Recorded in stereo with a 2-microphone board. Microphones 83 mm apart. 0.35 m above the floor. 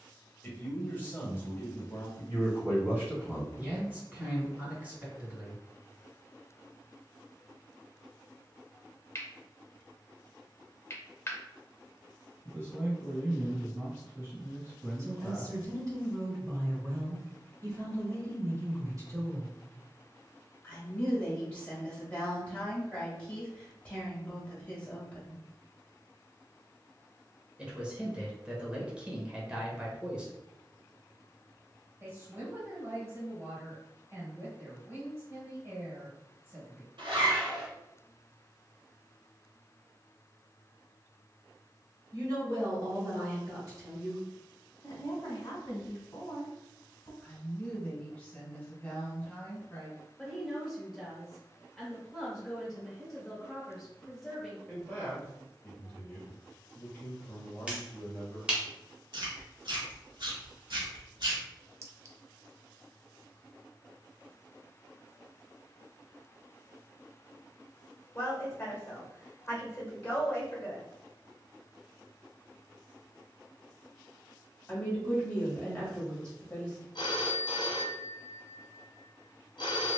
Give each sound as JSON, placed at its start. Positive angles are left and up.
{"t": 0.4, "sound": "a man speaking", "side_deg": 25, "distance_m": 1.6}
{"t": 2.2, "sound": "a man speaking", "side_deg": -20, "distance_m": 1.5}
{"t": 3.6, "sound": "a man speaking", "side_deg": -20, "distance_m": 1.9}
{"t": 9.2, "sound": "cutlery clinking", "side_deg": 30, "distance_m": 0.6}
{"t": 12.4, "sound": "a man speaking", "side_deg": -30, "distance_m": 1.8}
{"t": 15.0, "sound": "a woman speaking", "side_deg": -40, "distance_m": 1.6}
{"t": 20.6, "sound": "a woman speaking", "side_deg": 15, "distance_m": 1.8}
{"t": 27.6, "sound": "a man speaking", "side_deg": -15, "distance_m": 1.0}
{"t": 32.0, "sound": "a woman speaking", "side_deg": -30, "distance_m": 1.8}
{"t": 37.0, "sound": "a zipper", "side_deg": -80, "distance_m": 1.8}
{"t": 42.1, "sound": "a woman speaking", "side_deg": -50, "distance_m": 1.8}
{"t": 44.8, "sound": "a woman speaking", "side_deg": 50, "distance_m": 1.6}
{"t": 47.2, "sound": "a woman speaking", "side_deg": 20, "distance_m": 1.4}
{"t": 50.2, "sound": "a woman speaking", "side_deg": 0, "distance_m": 1.4}
{"t": 54.7, "sound": "a man speaking", "side_deg": 20, "distance_m": 1.7}
{"t": 57.7, "sound": "a finger snap", "side_deg": -15, "distance_m": 1.1}
{"t": 59.1, "sound": "chewing", "side_deg": -70, "distance_m": 1.4}
{"t": 61.8, "sound": "a clink", "side_deg": -35, "distance_m": 0.5}
{"t": 68.2, "sound": "a woman speaking", "side_deg": 25, "distance_m": 1.2}
{"t": 74.7, "sound": "a woman speaking", "side_deg": 20, "distance_m": 1.9}
{"t": 77.0, "sound": "a phone ringing", "side_deg": 75, "distance_m": 1.3}